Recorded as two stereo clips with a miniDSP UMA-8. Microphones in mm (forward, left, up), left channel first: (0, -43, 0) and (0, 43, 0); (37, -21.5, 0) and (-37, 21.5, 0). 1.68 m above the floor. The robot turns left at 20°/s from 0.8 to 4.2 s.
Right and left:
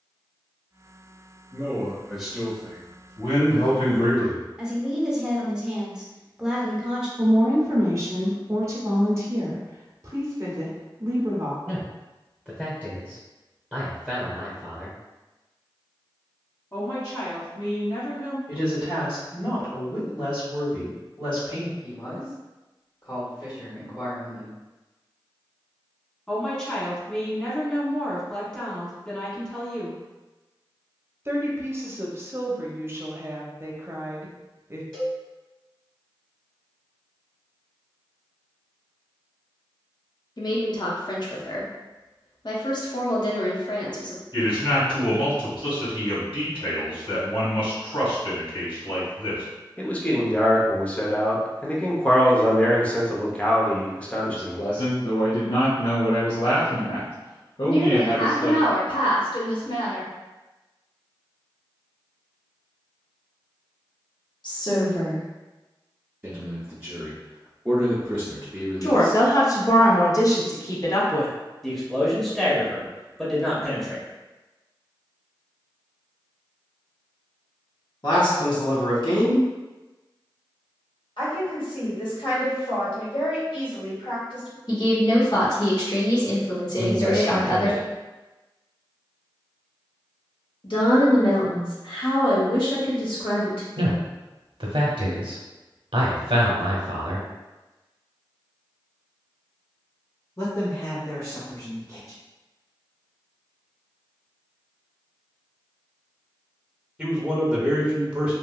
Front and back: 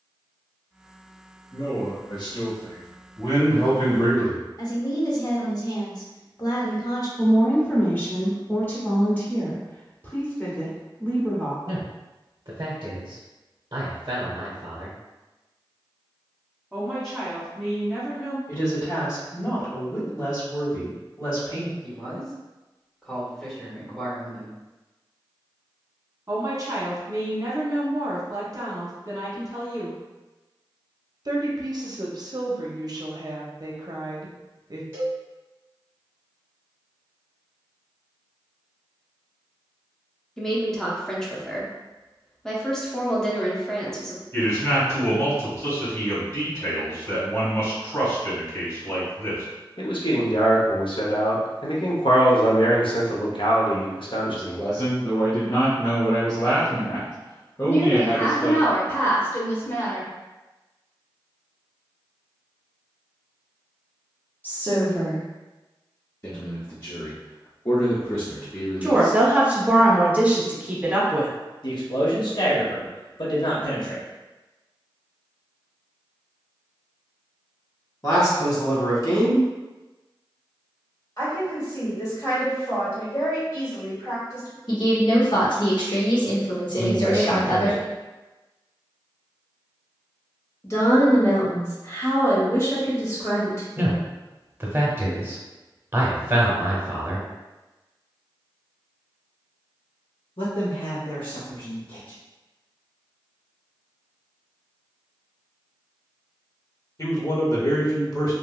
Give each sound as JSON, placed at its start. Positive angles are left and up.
{"t": 1.5, "sound": "a man speaking", "azimuth_deg": 15, "distance_m": 1.1}
{"t": 3.2, "sound": "a man speaking", "azimuth_deg": -70, "distance_m": 1.8}
{"t": 4.6, "sound": "a woman speaking", "azimuth_deg": 10, "distance_m": 0.9}
{"t": 7.2, "sound": "a woman speaking", "azimuth_deg": 35, "distance_m": 0.8}
{"t": 11.7, "sound": "a man speaking", "azimuth_deg": -165, "distance_m": 0.6}
{"t": 16.7, "sound": "a woman speaking", "azimuth_deg": -110, "distance_m": 0.8}
{"t": 18.5, "sound": "a woman speaking", "azimuth_deg": -75, "distance_m": 1.7}
{"t": 21.8, "sound": "a man speaking", "azimuth_deg": -120, "distance_m": 1.5}
{"t": 26.3, "sound": "a woman speaking", "azimuth_deg": -170, "distance_m": 1.0}
{"t": 31.2, "sound": "a woman speaking", "azimuth_deg": 140, "distance_m": 0.6}
{"t": 34.9, "sound": "a cowbell", "azimuth_deg": -165, "distance_m": 1.1}
{"t": 40.4, "sound": "a woman speaking", "azimuth_deg": -115, "distance_m": 0.7}
{"t": 44.3, "sound": "a man speaking", "azimuth_deg": -90, "distance_m": 1.9}
{"t": 49.8, "sound": "a man speaking", "azimuth_deg": -15, "distance_m": 0.6}
{"t": 54.3, "sound": "a man speaking", "azimuth_deg": -80, "distance_m": 0.6}
{"t": 57.6, "sound": "a woman speaking", "azimuth_deg": -95, "distance_m": 1.0}
{"t": 64.4, "sound": "a woman speaking", "azimuth_deg": -95, "distance_m": 1.1}
{"t": 66.2, "sound": "a man speaking", "azimuth_deg": 15, "distance_m": 0.6}
{"t": 68.8, "sound": "a woman speaking", "azimuth_deg": -140, "distance_m": 0.6}
{"t": 71.6, "sound": "a man speaking", "azimuth_deg": -5, "distance_m": 0.8}
{"t": 78.0, "sound": "a man speaking", "azimuth_deg": -70, "distance_m": 1.0}
{"t": 81.2, "sound": "a woman speaking", "azimuth_deg": -80, "distance_m": 1.8}
{"t": 84.7, "sound": "a woman speaking", "azimuth_deg": -55, "distance_m": 1.0}
{"t": 86.8, "sound": "a man speaking", "azimuth_deg": -90, "distance_m": 1.8}
{"t": 90.6, "sound": "a woman speaking", "azimuth_deg": -85, "distance_m": 1.3}
{"t": 93.8, "sound": "a man speaking", "azimuth_deg": 85, "distance_m": 0.8}
{"t": 100.4, "sound": "a man speaking", "azimuth_deg": -35, "distance_m": 0.6}
{"t": 107.0, "sound": "a man speaking", "azimuth_deg": 10, "distance_m": 0.9}